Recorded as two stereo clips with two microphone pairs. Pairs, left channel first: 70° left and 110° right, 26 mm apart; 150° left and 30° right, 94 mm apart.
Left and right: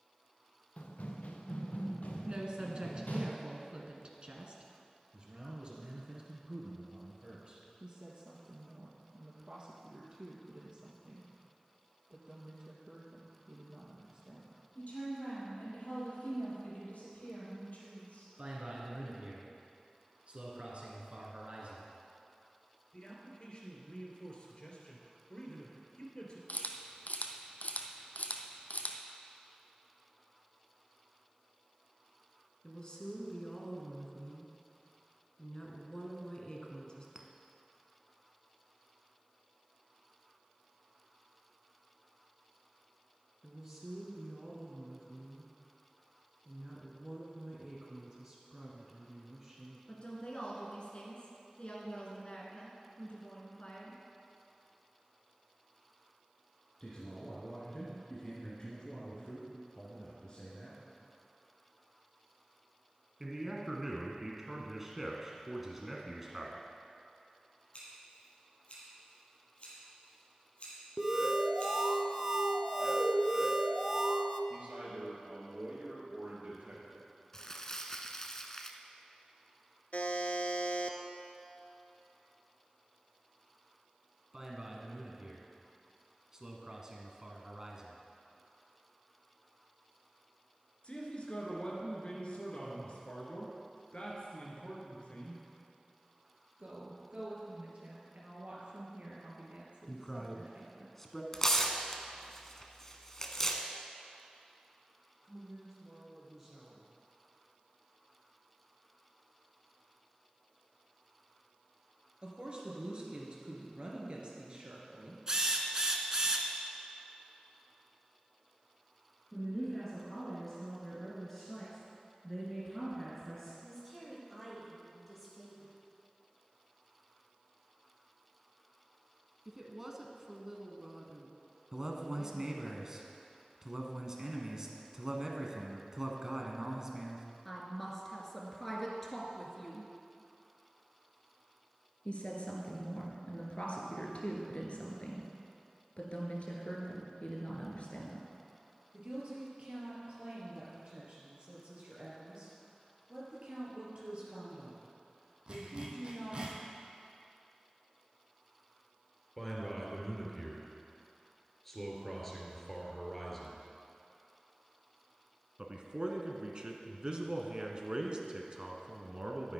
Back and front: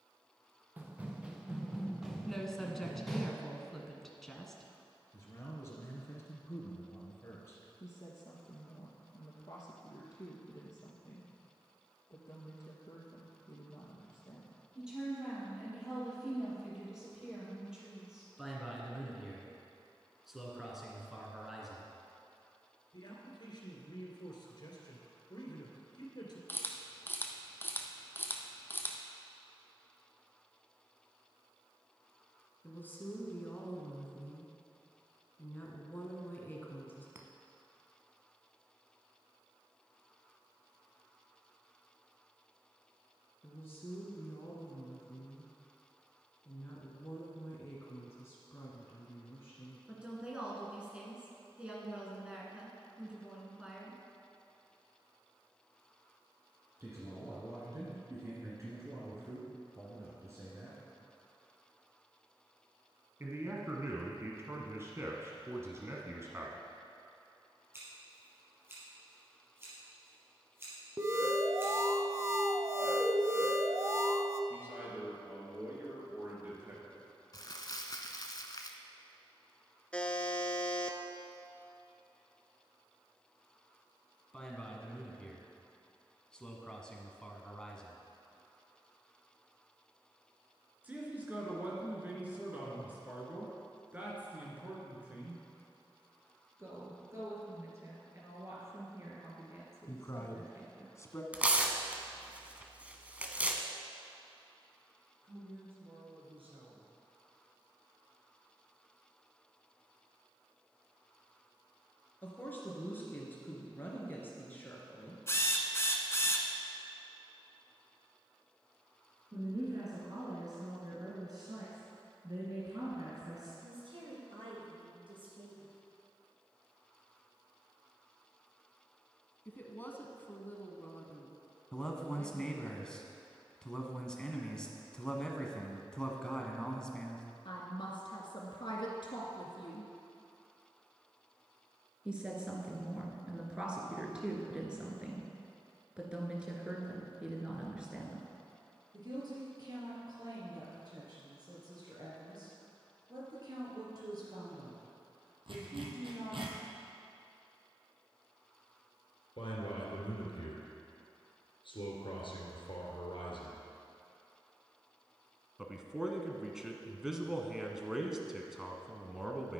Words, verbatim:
No subject therefore flippant to jest. His round was a manifest improvement upon the first. He said something more, and the prosecutor too put in something. But though Mitra heard him, he did not understand. He turned round and beheld a female figure disappear among the trees. By and by, the moon appeared, slow crossing the far horizon. The application of reinforced suggestion, or even hypnotism. It will soon be all over with me, and not one of my acorns is. It will soon be all over with me, and not one of my acorns is sprouted under your shade. But don't they all do these things? The young girls in America, Winterbourne inquired. Takes a lot of water to do. You can't drink too much water with fruit. Paul enough to say that. In the afternoon, he turned his steps towards his nephew's house. He's either a lawyer or a detective. By and by, the moon appeared, slow crossing the far horizon. See if he's got a weapon of any sort on him, Spargo. That's the important thing. Go, go with me, Mitra, and I'll watch from here how he gets it. He cried. Spread. Come here tomorrow at this hour. Of course, the Blueskins couldn't run against these sharply. When the new castle followers saw their early strikes, they made compacts that was carried idly in disfavor. If it wasn't for little Robin. To love one's neighbors, to love one's enemies, to love everything, to love God and all his man. I must have some private talk with you. He said something more, and the prosecutor too put in something. But though Mitya heard him, he did not understand them. The guilty cannot claim that protection, said Sister Agnes. Let the Count look to his conduct. If he do not... By and by, the moon appeared, slow crossing the far horizon. But before they could reach it, invisible hands raised Tick-Tock from the marble base.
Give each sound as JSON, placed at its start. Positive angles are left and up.
{"t": 0.8, "sound": "running footsteps", "azimuth_deg": 40, "distance_m": 1.1}
{"t": 2.2, "sound": "a woman speaking", "azimuth_deg": -125, "distance_m": 1.3}
{"t": 5.1, "sound": "a man speaking", "azimuth_deg": -155, "distance_m": 2.5}
{"t": 7.8, "sound": "a woman speaking", "azimuth_deg": -155, "distance_m": 3.0}
{"t": 14.8, "sound": "a woman speaking", "azimuth_deg": 50, "distance_m": 4.5}
{"t": 18.4, "sound": "a man speaking", "azimuth_deg": -120, "distance_m": 2.5}
{"t": 22.9, "sound": "a man speaking", "azimuth_deg": 120, "distance_m": 2.5}
{"t": 26.5, "sound": "a camera shutter", "azimuth_deg": 80, "distance_m": 1.0}
{"t": 32.6, "sound": "a woman speaking", "azimuth_deg": 95, "distance_m": 1.9}
{"t": 37.1, "sound": "a clink", "azimuth_deg": -55, "distance_m": 0.9}
{"t": 43.4, "sound": "a woman speaking", "azimuth_deg": -165, "distance_m": 1.8}
{"t": 49.9, "sound": "a woman speaking", "azimuth_deg": 45, "distance_m": 2.0}
{"t": 56.8, "sound": "a man speaking", "azimuth_deg": 15, "distance_m": 2.5}
{"t": 63.2, "sound": "a man speaking", "azimuth_deg": -40, "distance_m": 1.2}
{"t": 67.7, "sound": "scissors", "azimuth_deg": 35, "distance_m": 4.5}
{"t": 71.0, "sound": "an alarm", "azimuth_deg": -30, "distance_m": 0.9}
{"t": 74.5, "sound": "a man speaking", "azimuth_deg": -90, "distance_m": 3.5}
{"t": 77.3, "sound": "crumpling", "azimuth_deg": 135, "distance_m": 0.8}
{"t": 79.9, "sound": "a buzzer", "azimuth_deg": 70, "distance_m": 0.9}
{"t": 84.3, "sound": "a man speaking", "azimuth_deg": -140, "distance_m": 1.6}
{"t": 90.8, "sound": "a man speaking", "azimuth_deg": 35, "distance_m": 2.5}
{"t": 96.6, "sound": "a woman speaking", "azimuth_deg": -85, "distance_m": 3.5}
{"t": 99.9, "sound": "a man speaking", "azimuth_deg": 140, "distance_m": 1.2}
{"t": 101.3, "sound": "tearing paper", "azimuth_deg": 25, "distance_m": 1.0}
{"t": 105.2, "sound": "a man speaking", "azimuth_deg": -25, "distance_m": 4.5}
{"t": 112.2, "sound": "a woman speaking", "azimuth_deg": -145, "distance_m": 2.5}
{"t": 115.3, "sound": "a drill", "azimuth_deg": -160, "distance_m": 1.1}
{"t": 119.3, "sound": "a woman speaking", "azimuth_deg": -5, "distance_m": 2.5}
{"t": 123.6, "sound": "a woman speaking", "azimuth_deg": -15, "distance_m": 4.0}
{"t": 129.4, "sound": "a woman speaking", "azimuth_deg": -165, "distance_m": 1.4}
{"t": 131.7, "sound": "a man speaking", "azimuth_deg": -140, "distance_m": 1.4}
{"t": 137.4, "sound": "a woman speaking", "azimuth_deg": 150, "distance_m": 2.0}
{"t": 142.1, "sound": "a woman speaking", "azimuth_deg": 45, "distance_m": 2.0}
{"t": 148.9, "sound": "a woman speaking", "azimuth_deg": -70, "distance_m": 3.5}
{"t": 155.5, "sound": "a zipper", "azimuth_deg": -55, "distance_m": 1.7}
{"t": 159.4, "sound": "a man speaking", "azimuth_deg": 150, "distance_m": 2.5}
{"t": 165.6, "sound": "a man speaking", "azimuth_deg": -110, "distance_m": 1.3}